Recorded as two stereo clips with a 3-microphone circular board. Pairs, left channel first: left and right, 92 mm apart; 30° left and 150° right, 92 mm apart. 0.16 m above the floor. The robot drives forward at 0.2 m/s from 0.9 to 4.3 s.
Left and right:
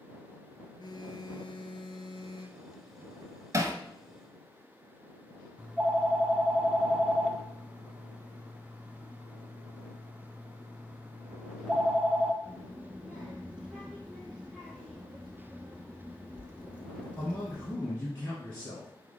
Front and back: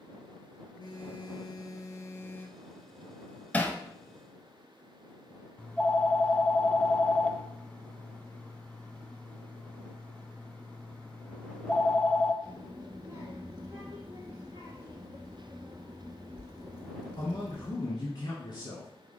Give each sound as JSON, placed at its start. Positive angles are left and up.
{"t": 0.8, "sound": "a phone buzzing", "azimuth_deg": 60, "distance_m": 0.6}
{"t": 3.5, "sound": "hammering", "azimuth_deg": -40, "distance_m": 0.8}
{"t": 5.6, "sound": "a phone ringing", "azimuth_deg": -30, "distance_m": 0.6}
{"t": 12.4, "sound": "a child speaking", "azimuth_deg": -165, "distance_m": 1.1}
{"t": 17.2, "sound": "a man speaking", "azimuth_deg": 50, "distance_m": 1.7}